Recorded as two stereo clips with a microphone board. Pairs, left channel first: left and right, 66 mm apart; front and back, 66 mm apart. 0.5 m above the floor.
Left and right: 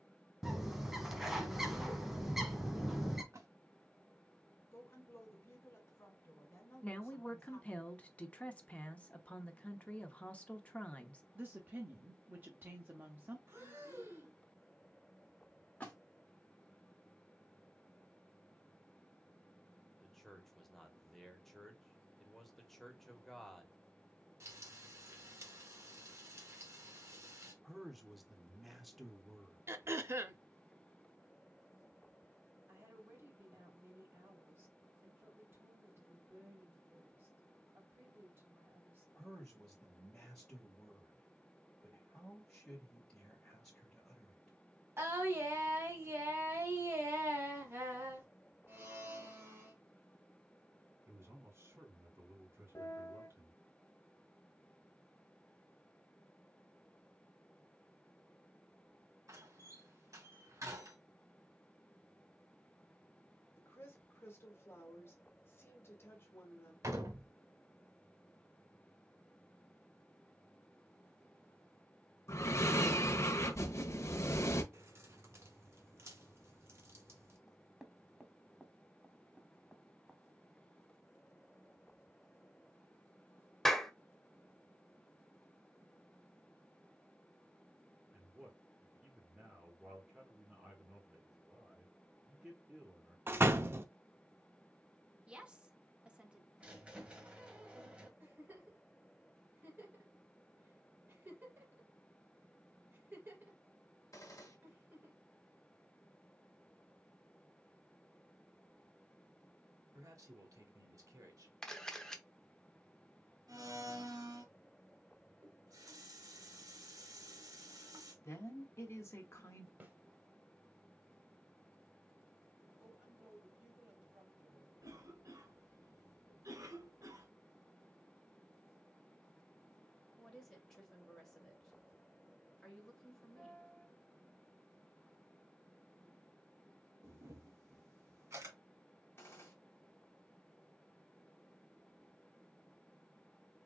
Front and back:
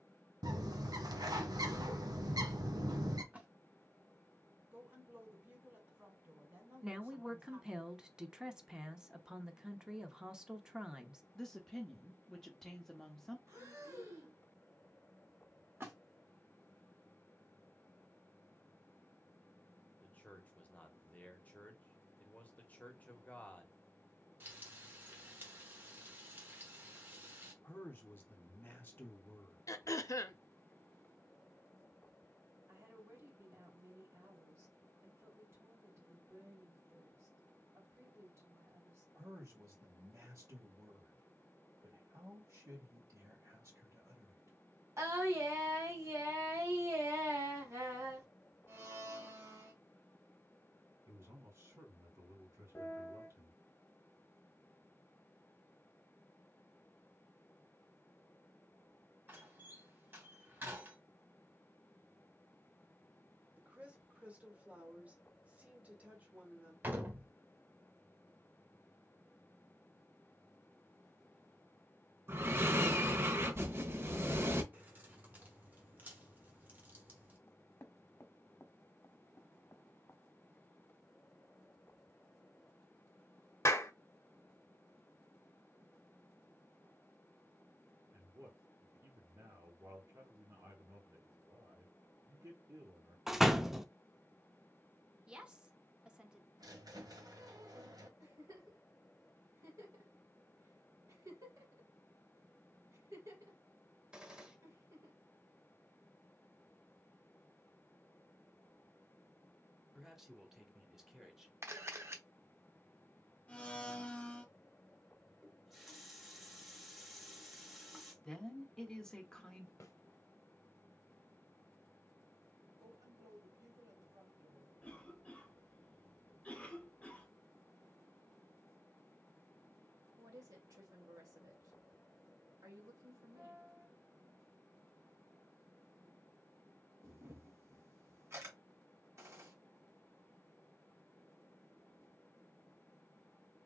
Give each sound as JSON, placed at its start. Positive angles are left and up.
{"t": 0.4, "sound": "a bird", "azimuth_deg": -175, "distance_m": 1.1}
{"t": 3.3, "sound": "a splash", "azimuth_deg": -115, "distance_m": 1.1}
{"t": 4.7, "sound": "a woman speaking", "azimuth_deg": 130, "distance_m": 1.9}
{"t": 6.8, "sound": "a woman speaking", "azimuth_deg": 115, "distance_m": 0.8}
{"t": 11.3, "sound": "a woman speaking", "azimuth_deg": -75, "distance_m": 0.7}
{"t": 13.5, "sound": "breathing", "azimuth_deg": -135, "distance_m": 3.0}
{"t": 15.8, "sound": "a splash", "azimuth_deg": 145, "distance_m": 1.6}
{"t": 20.0, "sound": "a man speaking", "azimuth_deg": 10, "distance_m": 1.1}
{"t": 24.4, "sound": "frying", "azimuth_deg": -125, "distance_m": 1.3}
{"t": 27.6, "sound": "a man speaking", "azimuth_deg": 0, "distance_m": 0.8}
{"t": 29.7, "sound": "throat clearing", "azimuth_deg": -40, "distance_m": 0.5}
{"t": 32.7, "sound": "a woman speaking", "azimuth_deg": -140, "distance_m": 3.0}
{"t": 39.1, "sound": "a man speaking", "azimuth_deg": 165, "distance_m": 2.0}
{"t": 45.0, "sound": "singing", "azimuth_deg": -140, "distance_m": 2.0}
{"t": 48.7, "sound": "a blender", "azimuth_deg": -140, "distance_m": 2.5}
{"t": 51.1, "sound": "a man speaking", "azimuth_deg": -135, "distance_m": 3.0}
{"t": 52.8, "sound": "a piano", "azimuth_deg": 55, "distance_m": 1.2}
{"t": 59.3, "sound": "a door slam", "azimuth_deg": -120, "distance_m": 2.5}
{"t": 63.6, "sound": "a woman speaking", "azimuth_deg": 120, "distance_m": 1.5}
{"t": 66.8, "sound": "a door slam", "azimuth_deg": -120, "distance_m": 1.2}
{"t": 72.3, "sound": "breathing", "azimuth_deg": 130, "distance_m": 0.8}
{"t": 74.7, "sound": "keys jangling", "azimuth_deg": -120, "distance_m": 1.2}
{"t": 77.5, "sound": "knocking", "azimuth_deg": -15, "distance_m": 1.1}
{"t": 83.7, "sound": "a clap", "azimuth_deg": 10, "distance_m": 0.9}
{"t": 88.1, "sound": "a man speaking", "azimuth_deg": -160, "distance_m": 1.2}
{"t": 93.3, "sound": "a door slam", "azimuth_deg": -95, "distance_m": 0.6}
{"t": 95.3, "sound": "a woman speaking", "azimuth_deg": -130, "distance_m": 0.9}
{"t": 96.6, "sound": "a squeak", "azimuth_deg": -160, "distance_m": 1.3}
{"t": 98.2, "sound": "a giggle", "azimuth_deg": -145, "distance_m": 2.5}
{"t": 104.1, "sound": "a gunshot", "azimuth_deg": 110, "distance_m": 1.3}
{"t": 109.9, "sound": "a man speaking", "azimuth_deg": -95, "distance_m": 1.5}
{"t": 111.6, "sound": "a camera shutter", "azimuth_deg": 165, "distance_m": 0.8}
{"t": 113.5, "sound": "a blender", "azimuth_deg": -75, "distance_m": 2.5}
{"t": 115.4, "sound": "a running tap", "azimuth_deg": -90, "distance_m": 1.8}
{"t": 118.2, "sound": "a woman speaking", "azimuth_deg": 70, "distance_m": 0.9}
{"t": 119.8, "sound": "a snare drum", "azimuth_deg": -35, "distance_m": 0.9}
{"t": 122.8, "sound": "a woman speaking", "azimuth_deg": -160, "distance_m": 2.5}
{"t": 124.8, "sound": "a cough", "azimuth_deg": -70, "distance_m": 1.9}
{"t": 130.2, "sound": "a woman speaking", "azimuth_deg": 170, "distance_m": 2.0}
{"t": 133.3, "sound": "a piano", "azimuth_deg": 150, "distance_m": 2.5}
{"t": 137.0, "sound": "a camera shutter", "azimuth_deg": -130, "distance_m": 2.0}
{"t": 139.2, "sound": "a gunshot", "azimuth_deg": 140, "distance_m": 1.4}